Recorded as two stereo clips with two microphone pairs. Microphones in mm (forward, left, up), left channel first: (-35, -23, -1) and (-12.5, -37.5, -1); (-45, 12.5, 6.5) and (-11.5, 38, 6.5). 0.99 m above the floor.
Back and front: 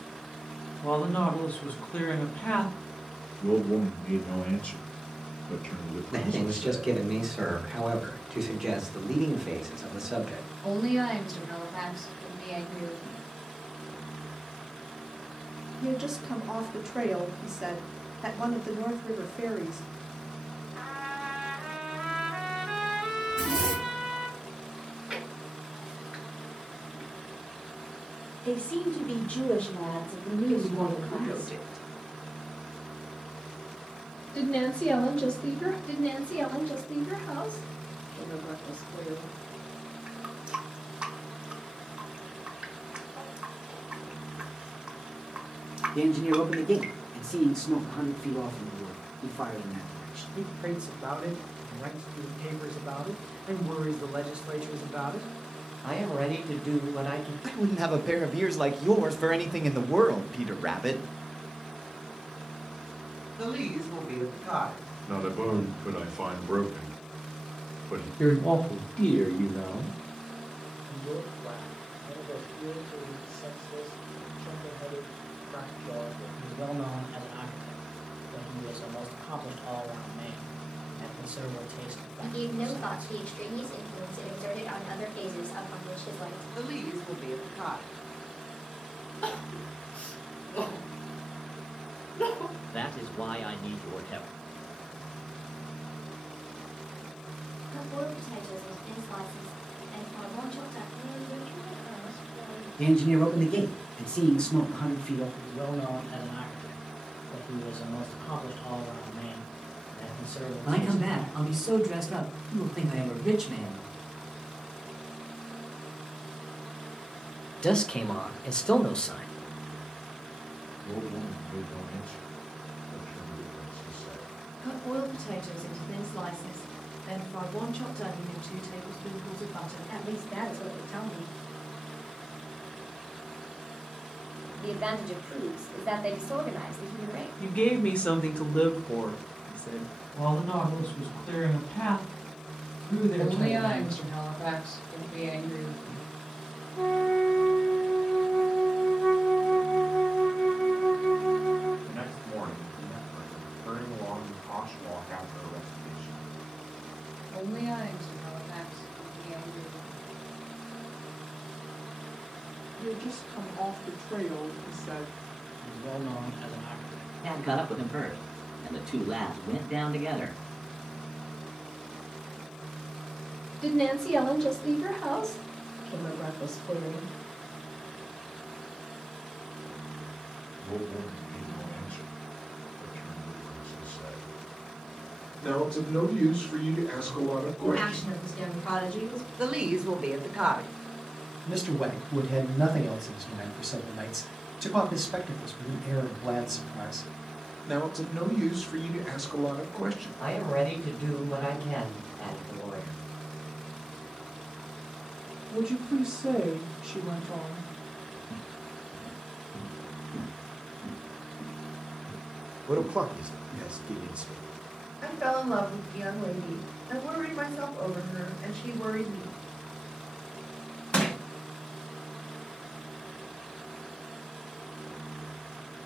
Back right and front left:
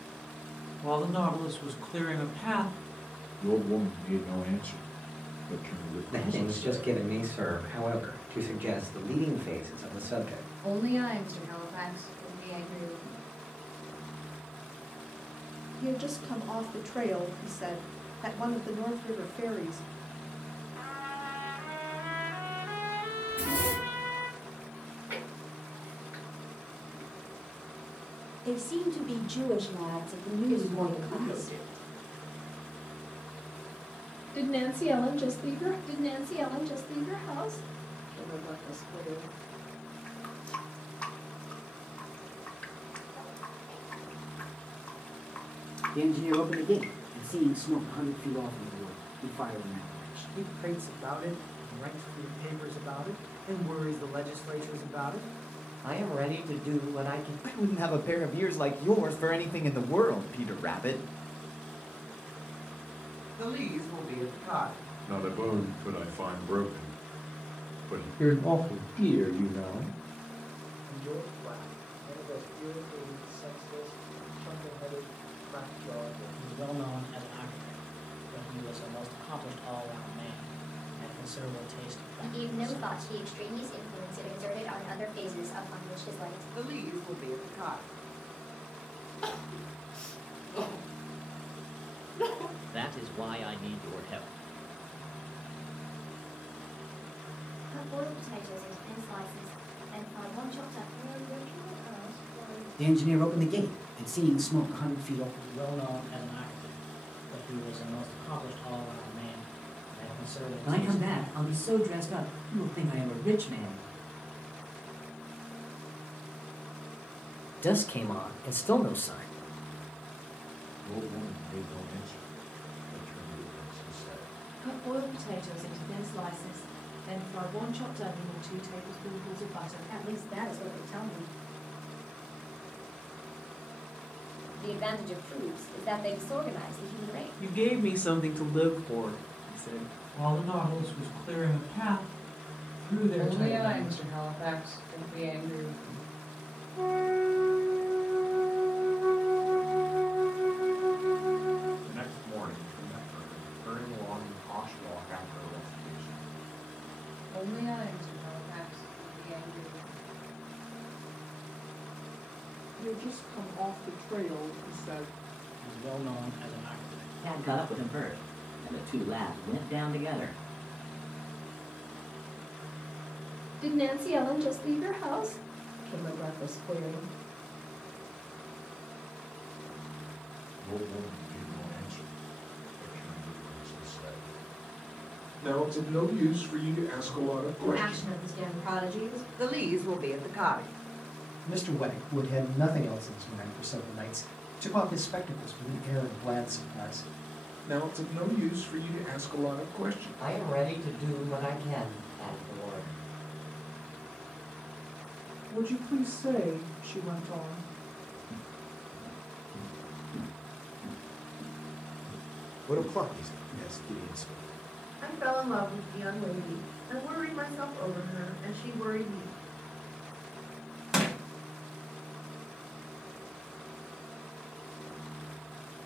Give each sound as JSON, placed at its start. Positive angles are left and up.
{"t": 0.8, "sound": "a man speaking", "azimuth_deg": 125, "distance_m": 1.0}
{"t": 3.4, "sound": "a man speaking", "azimuth_deg": 170, "distance_m": 1.1}
{"t": 6.1, "sound": "a man speaking", "azimuth_deg": 30, "distance_m": 1.0}
{"t": 10.6, "sound": "a woman speaking", "azimuth_deg": 55, "distance_m": 1.1}
{"t": 15.8, "sound": "a woman speaking", "azimuth_deg": -30, "distance_m": 0.6}
{"t": 20.8, "sound": "a trumpet", "azimuth_deg": 30, "distance_m": 2.0}
{"t": 23.3, "sound": "a zipper", "azimuth_deg": 75, "distance_m": 2.5}
{"t": 24.7, "sound": "chewing", "azimuth_deg": 30, "distance_m": 2.5}
{"t": 28.4, "sound": "a woman speaking", "azimuth_deg": 125, "distance_m": 1.1}
{"t": 30.5, "sound": "a woman speaking", "azimuth_deg": 40, "distance_m": 1.5}
{"t": 34.3, "sound": "a woman speaking", "azimuth_deg": 175, "distance_m": 1.0}
{"t": 35.9, "sound": "a woman speaking", "azimuth_deg": 145, "distance_m": 2.0}
{"t": 40.1, "sound": "a running tap", "azimuth_deg": -85, "distance_m": 0.6}
{"t": 45.9, "sound": "a man speaking", "azimuth_deg": 90, "distance_m": 1.6}
{"t": 50.4, "sound": "a man speaking", "azimuth_deg": 10, "distance_m": 0.8}
{"t": 55.8, "sound": "a man speaking", "azimuth_deg": 50, "distance_m": 0.5}
{"t": 57.4, "sound": "a man speaking", "azimuth_deg": -120, "distance_m": 0.5}
{"t": 63.4, "sound": "a woman speaking", "azimuth_deg": 25, "distance_m": 1.4}
{"t": 65.1, "sound": "a man speaking", "azimuth_deg": 25, "distance_m": 0.8}
{"t": 68.2, "sound": "a man speaking", "azimuth_deg": 165, "distance_m": 0.5}
{"t": 70.9, "sound": "a man speaking", "azimuth_deg": 100, "distance_m": 3.0}
{"t": 76.4, "sound": "a man speaking", "azimuth_deg": -35, "distance_m": 0.7}
{"t": 82.2, "sound": "a woman speaking", "azimuth_deg": 120, "distance_m": 2.5}
{"t": 86.5, "sound": "a woman speaking", "azimuth_deg": 60, "distance_m": 0.7}
{"t": 89.2, "sound": "crying", "azimuth_deg": 150, "distance_m": 0.9}
{"t": 92.7, "sound": "a man speaking", "azimuth_deg": 110, "distance_m": 0.6}
{"t": 97.7, "sound": "a woman speaking", "azimuth_deg": 95, "distance_m": 2.0}
{"t": 100.9, "sound": "a woman speaking", "azimuth_deg": 90, "distance_m": 3.0}
{"t": 102.8, "sound": "a man speaking", "azimuth_deg": 135, "distance_m": 0.8}
{"t": 105.4, "sound": "a man speaking", "azimuth_deg": 165, "distance_m": 0.9}
{"t": 110.7, "sound": "a man speaking", "azimuth_deg": 45, "distance_m": 1.2}
{"t": 117.6, "sound": "a man speaking", "azimuth_deg": -160, "distance_m": 0.6}
{"t": 120.8, "sound": "a man speaking", "azimuth_deg": 135, "distance_m": 1.8}
{"t": 124.6, "sound": "a woman speaking", "azimuth_deg": 105, "distance_m": 1.1}
{"t": 129.9, "sound": "a woman speaking", "azimuth_deg": 135, "distance_m": 1.8}
{"t": 134.6, "sound": "a woman speaking", "azimuth_deg": -85, "distance_m": 0.8}
{"t": 137.4, "sound": "a woman speaking", "azimuth_deg": 175, "distance_m": 0.7}
{"t": 140.2, "sound": "a man speaking", "azimuth_deg": 155, "distance_m": 1.3}
{"t": 143.2, "sound": "a woman speaking", "azimuth_deg": 90, "distance_m": 3.0}
{"t": 146.7, "sound": "a flute", "azimuth_deg": 90, "distance_m": 1.8}
{"t": 151.9, "sound": "a man speaking", "azimuth_deg": 90, "distance_m": 0.9}
{"t": 157.3, "sound": "a woman speaking", "azimuth_deg": 45, "distance_m": 1.1}
{"t": 162.8, "sound": "a woman speaking", "azimuth_deg": 80, "distance_m": 1.9}
{"t": 165.6, "sound": "a man speaking", "azimuth_deg": 105, "distance_m": 0.5}
{"t": 167.2, "sound": "a man speaking", "azimuth_deg": 25, "distance_m": 1.8}
{"t": 173.6, "sound": "a woman speaking", "azimuth_deg": 90, "distance_m": 0.9}
{"t": 180.6, "sound": "a man speaking", "azimuth_deg": 130, "distance_m": 2.5}
{"t": 185.4, "sound": "a man speaking", "azimuth_deg": 110, "distance_m": 3.0}
{"t": 187.6, "sound": "a woman speaking", "azimuth_deg": 100, "distance_m": 2.0}
{"t": 189.4, "sound": "a woman speaking", "azimuth_deg": 5, "distance_m": 0.8}
{"t": 191.4, "sound": "a man speaking", "azimuth_deg": -125, "distance_m": 0.8}
{"t": 197.7, "sound": "a man speaking", "azimuth_deg": 55, "distance_m": 0.8}
{"t": 200.2, "sound": "a man speaking", "azimuth_deg": 145, "distance_m": 1.7}
{"t": 205.5, "sound": "a woman speaking", "azimuth_deg": 30, "distance_m": 1.7}
{"t": 208.2, "sound": "footsteps", "azimuth_deg": 5, "distance_m": 1.4}
{"t": 212.7, "sound": "a man speaking", "azimuth_deg": -80, "distance_m": 0.6}
{"t": 215.0, "sound": "a woman speaking", "azimuth_deg": 85, "distance_m": 3.0}
{"t": 220.9, "sound": "crushing", "azimuth_deg": 120, "distance_m": 1.4}